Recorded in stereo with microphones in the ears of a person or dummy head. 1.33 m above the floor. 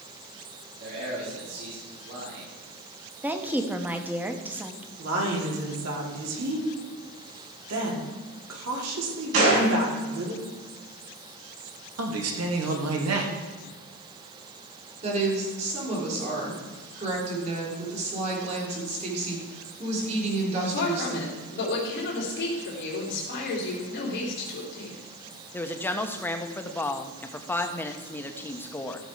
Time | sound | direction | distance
0.8 | a man speaking | 75° right (ahead or behind) | 3.5 m
3.2 | a woman speaking | 10° right (ahead or behind) | 1.1 m
5.0 | a woman speaking | 85° right | 4 m
9.3 | a gunshot | 80° right | 6 m
12.0 | a man speaking | 80° right | 2.5 m
15.0 | a woman speaking | 35° right (ahead or behind) | 4 m
20.7 | a woman speaking | 60° left (ahead or behind) | 3.5 m
25.5 | a woman speaking | 5° left (ahead or behind) | 0.9 m